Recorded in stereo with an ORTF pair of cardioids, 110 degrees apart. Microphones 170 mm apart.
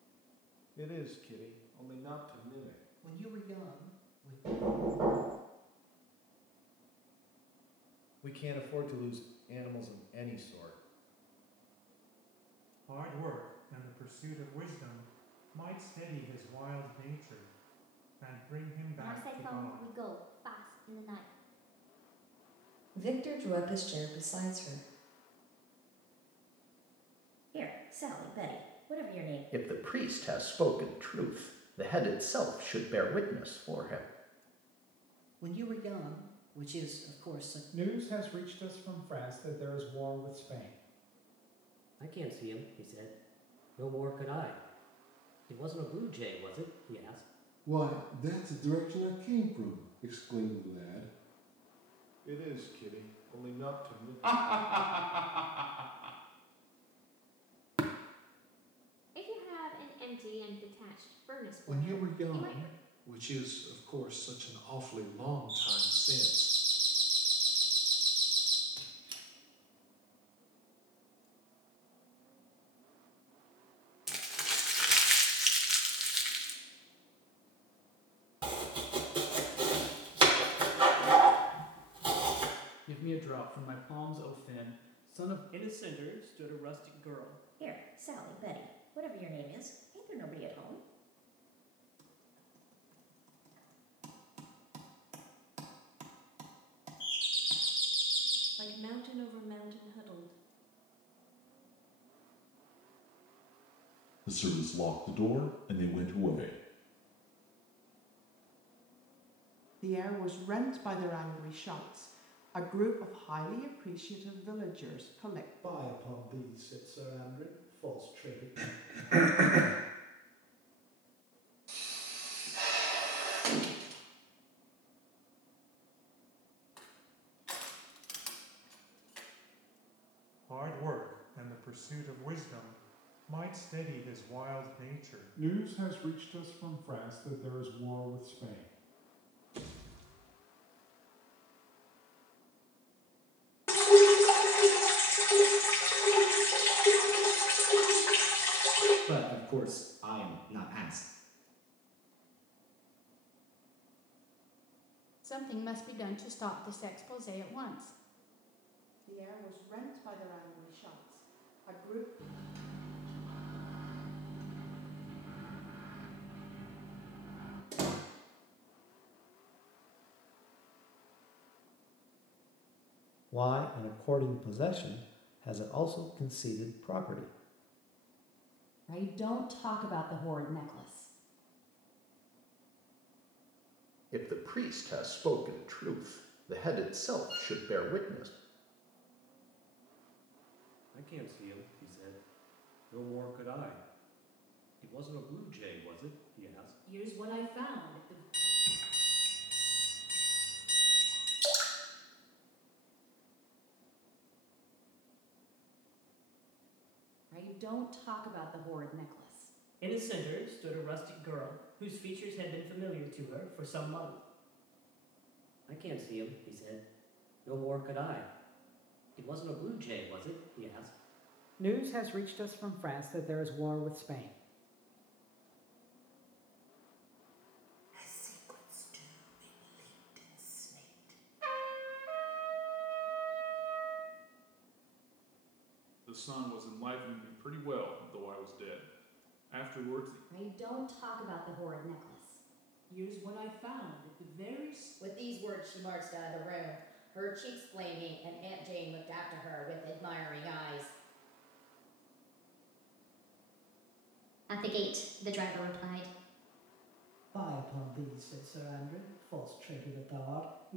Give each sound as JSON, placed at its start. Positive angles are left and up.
{"t": 0.8, "sound": "a man speaking", "azimuth_deg": 20, "distance_m": 0.6}
{"t": 3.0, "sound": "a man speaking", "azimuth_deg": -30, "distance_m": 1.3}
{"t": 4.4, "sound": "knocking", "azimuth_deg": -45, "distance_m": 1.1}
{"t": 8.2, "sound": "a man speaking", "azimuth_deg": 65, "distance_m": 0.6}
{"t": 12.9, "sound": "a man speaking", "azimuth_deg": -65, "distance_m": 0.7}
{"t": 19.0, "sound": "a woman speaking", "azimuth_deg": -25, "distance_m": 0.6}
{"t": 22.9, "sound": "a woman speaking", "azimuth_deg": -40, "distance_m": 1.1}
{"t": 27.5, "sound": "a woman speaking", "azimuth_deg": -65, "distance_m": 0.9}
{"t": 29.5, "sound": "a man speaking", "azimuth_deg": -10, "distance_m": 0.7}
{"t": 35.4, "sound": "a man speaking", "azimuth_deg": -40, "distance_m": 0.7}
{"t": 37.7, "sound": "a man speaking", "azimuth_deg": -35, "distance_m": 1.2}
{"t": 42.0, "sound": "a man speaking", "azimuth_deg": -30, "distance_m": 0.7}
{"t": 47.7, "sound": "a man speaking", "azimuth_deg": -45, "distance_m": 0.7}
{"t": 52.2, "sound": "a man speaking", "azimuth_deg": -55, "distance_m": 1.1}
{"t": 54.2, "sound": "laughter", "azimuth_deg": -40, "distance_m": 1.3}
{"t": 57.8, "sound": "tapping", "azimuth_deg": -30, "distance_m": 0.5}
{"t": 59.1, "sound": "a woman speaking", "azimuth_deg": -15, "distance_m": 0.6}
{"t": 61.7, "sound": "a man speaking", "azimuth_deg": -45, "distance_m": 1.0}
{"t": 65.5, "sound": "a doorbell", "azimuth_deg": -65, "distance_m": 1.1}
{"t": 68.8, "sound": "a squeak", "azimuth_deg": -30, "distance_m": 0.6}
{"t": 74.1, "sound": "crumpling", "azimuth_deg": 0, "distance_m": 0.5}
{"t": 78.4, "sound": "chopping", "azimuth_deg": -30, "distance_m": 0.7}
{"t": 82.9, "sound": "a man speaking", "azimuth_deg": 70, "distance_m": 0.5}
{"t": 85.5, "sound": "a man speaking", "azimuth_deg": -55, "distance_m": 0.8}
{"t": 87.6, "sound": "a woman speaking", "azimuth_deg": -55, "distance_m": 0.9}
{"t": 92.0, "sound": "typing on a keyboard", "azimuth_deg": -45, "distance_m": 0.7}
{"t": 97.0, "sound": "a doorbell", "azimuth_deg": -30, "distance_m": 1.2}
{"t": 98.6, "sound": "a woman speaking", "azimuth_deg": -65, "distance_m": 0.8}
{"t": 104.3, "sound": "a man speaking", "azimuth_deg": 45, "distance_m": 0.6}
{"t": 109.8, "sound": "a woman speaking", "azimuth_deg": -5, "distance_m": 0.8}
{"t": 115.6, "sound": "a man speaking", "azimuth_deg": -35, "distance_m": 1.1}
{"t": 118.6, "sound": "throat clearing", "azimuth_deg": -40, "distance_m": 0.9}
{"t": 121.7, "sound": "a pop", "azimuth_deg": -70, "distance_m": 0.8}
{"t": 126.8, "sound": "crushing", "azimuth_deg": 5, "distance_m": 0.8}
{"t": 130.5, "sound": "a man speaking", "azimuth_deg": -20, "distance_m": 0.8}
{"t": 135.4, "sound": "a man speaking", "azimuth_deg": -40, "distance_m": 1.3}
{"t": 139.5, "sound": "a pop", "azimuth_deg": -40, "distance_m": 0.7}
{"t": 143.7, "sound": "dripping", "azimuth_deg": 15, "distance_m": 0.5}
{"t": 149.1, "sound": "a man speaking", "azimuth_deg": -60, "distance_m": 1.1}
{"t": 155.2, "sound": "a woman speaking", "azimuth_deg": 20, "distance_m": 0.5}
{"t": 159.1, "sound": "a woman speaking", "azimuth_deg": -60, "distance_m": 0.9}
{"t": 162.2, "sound": "a microwave", "azimuth_deg": -35, "distance_m": 1.4}
{"t": 167.7, "sound": "a door slam", "azimuth_deg": -50, "distance_m": 1.0}
{"t": 173.3, "sound": "a man speaking", "azimuth_deg": 30, "distance_m": 0.5}
{"t": 178.9, "sound": "a woman speaking", "azimuth_deg": 20, "distance_m": 0.7}
{"t": 184.1, "sound": "a man speaking", "azimuth_deg": -20, "distance_m": 0.7}
{"t": 187.3, "sound": "a violin", "azimuth_deg": -45, "distance_m": 1.2}
{"t": 190.9, "sound": "a man speaking", "azimuth_deg": -70, "distance_m": 0.8}
{"t": 196.9, "sound": "a woman speaking", "azimuth_deg": -50, "distance_m": 1.2}
{"t": 198.3, "sound": "an alarm clock", "azimuth_deg": -30, "distance_m": 1.2}
{"t": 201.4, "sound": "dripping", "azimuth_deg": -15, "distance_m": 0.9}
{"t": 207.3, "sound": "a woman speaking", "azimuth_deg": -65, "distance_m": 0.8}
{"t": 209.8, "sound": "a man speaking", "azimuth_deg": -65, "distance_m": 1.2}
{"t": 215.7, "sound": "a man speaking", "azimuth_deg": -55, "distance_m": 1.0}
{"t": 221.6, "sound": "a man speaking", "azimuth_deg": -10, "distance_m": 0.5}
{"t": 227.9, "sound": "whispering", "azimuth_deg": -15, "distance_m": 0.7}
{"t": 231.4, "sound": "a trumpet", "azimuth_deg": -55, "distance_m": 0.7}
{"t": 236.1, "sound": "a man speaking", "azimuth_deg": -35, "distance_m": 0.8}
{"t": 240.3, "sound": "a woman speaking", "azimuth_deg": -40, "distance_m": 1.1}
{"t": 242.9, "sound": "a woman speaking", "azimuth_deg": -20, "distance_m": 1.1}
{"t": 245.0, "sound": "a woman speaking", "azimuth_deg": -40, "distance_m": 1.0}
{"t": 254.5, "sound": "a woman speaking", "azimuth_deg": -60, "distance_m": 1.1}
{"t": 257.3, "sound": "a man speaking", "azimuth_deg": -50, "distance_m": 1.3}